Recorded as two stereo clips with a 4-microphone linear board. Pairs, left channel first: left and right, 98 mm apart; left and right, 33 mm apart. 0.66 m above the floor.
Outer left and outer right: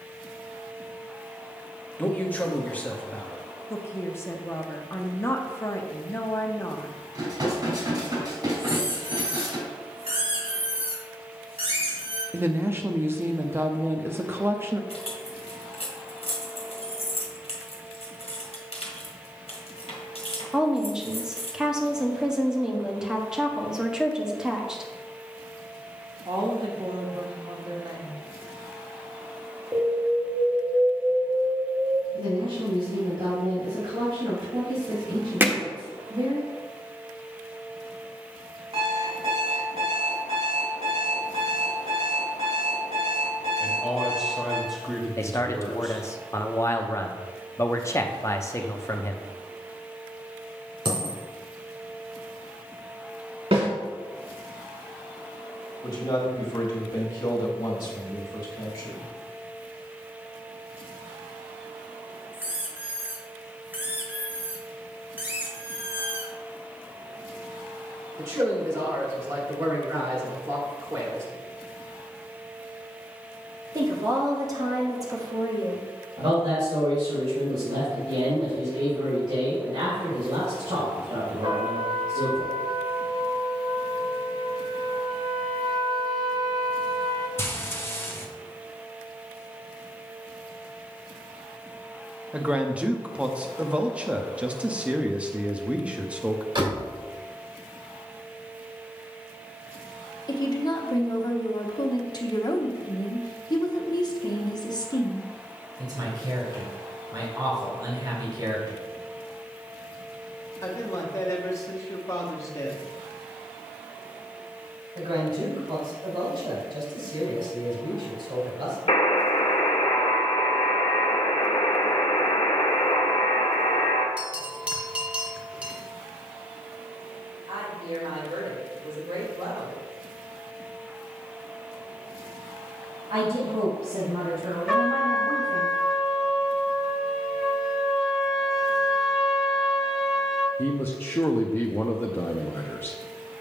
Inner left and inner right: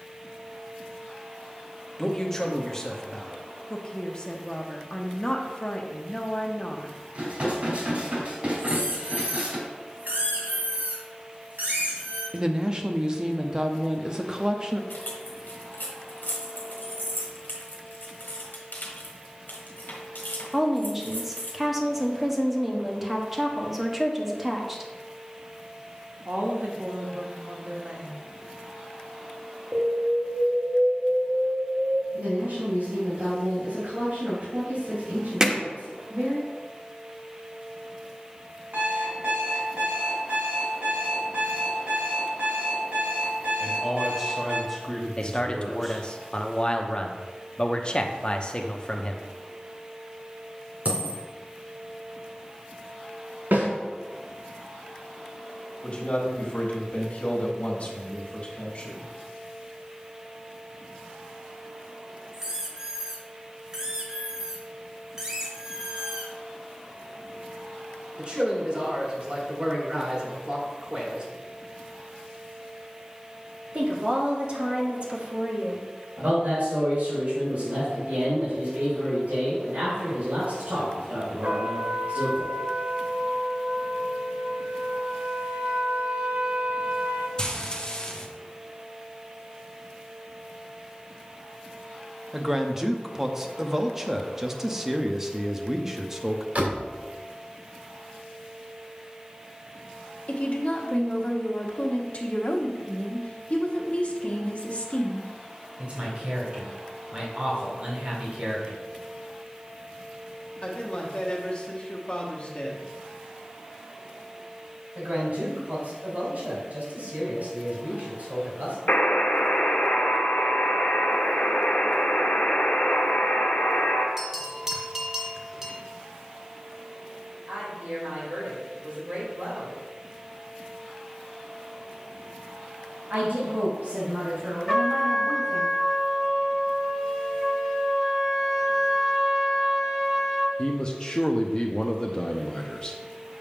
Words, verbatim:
Don't you trouble yourself about it. Look here, said Robert. I'm not frightened. No, I'm not. The National Museum in Dublin is a collection of all mansions, castles, and prisons in England have chapels or churches attached. All of the former of their land. The National Museum in Dublin is a collection of twenty-six ancient sites. Very They started toward us on a wild run, but were checked by a signal from him. Would you not have preferred to have been killed at once when you were first captured? The trilling of his R's was like the whirring rise of a flock of quails. Think of all the time that's before you. About that story, Sir Richard was left again at his Avery day, and after his last talk with Doctor Hartman, so a Grand Duke pots a vulture just as seriously as we should stalk. If you do not bring over your opponent to your own opinion, he will at least gain his esteem. It's my character, my awful, unhappy character. I've been like that ever since your father's death. The Grand Duke pots a vulture just as seriously as we should stalk a husband. Hear my verdict. It was a great blow. I did hope, said Mother Turtle, that I might have one thing. He must surely be one of the Dynamiters.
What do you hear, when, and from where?
2.0 s a man speaking: 15° left (ahead or behind), 1.0 m
3.7 s a woman speaking: 25° left (ahead or behind), 1.0 m
7.2 s dishes clattering: 45° right (ahead or behind), 2.5 m
8.6 s a squeak: 85° right, 3 m
12.3 s a woman speaking: 25° right (ahead or behind), 0.6 m
14.9 s keys jangling: 80° left, 1.2 m
20.5 s a woman speaking: 5° right (ahead or behind), 1.0 m
26.2 s a woman speaking: 50° right (ahead or behind), 1.5 m
29.7 s an alarm: 25° right (ahead or behind), 1.4 m
32.1 s a woman speaking: 75° right (ahead or behind), 3.5 m
35.4 s hammering: 20° right (ahead or behind), 1.1 m
38.7 s an alarm clock: 85° right, 3 m
43.6 s a man speaking: 5° right (ahead or behind), 0.9 m
45.2 s a man speaking: 30° left (ahead or behind), 0.7 m
50.9 s a dropped coin: 60° right (ahead or behind), 2 m
53.5 s a snare drum: 75° right (ahead or behind), 3 m
55.8 s a man speaking: 40° left (ahead or behind), 1.7 m
62.3 s a squeak: 20° right (ahead or behind), 1.3 m
68.2 s a man speaking: 35° right (ahead or behind), 1.7 m
73.7 s a woman speaking: 40° right (ahead or behind), 1.5 m
76.2 s a man speaking: 70° right (ahead or behind), 3.5 m
81.4 s a trumpet: 55° right (ahead or behind), 0.7 m
87.4 s frying: 25° left (ahead or behind), 0.9 m
92.3 s a man speaking: 15° right (ahead or behind), 0.7 m
96.5 s a door slam: 55° right (ahead or behind), 1.9 m
100.3 s a woman speaking: 45° left (ahead or behind), 1.1 m
105.8 s a man speaking: 40° right (ahead or behind), 2 m
110.6 s a man speaking: 30° left (ahead or behind), 1.4 m
115.0 s a man speaking: 55° right (ahead or behind), 3 m
118.9 s a buzzer: 70° left (ahead or behind), 1.1 m
124.2 s a bell: 10° right (ahead or behind), 1.3 m
127.5 s a woman speaking: 60° right (ahead or behind), 3 m
133.1 s a woman speaking: 80° right, 3 m
134.7 s a trumpet: 5° right (ahead or behind), 1.4 m
140.6 s a man speaking: 25° left (ahead or behind), 0.5 m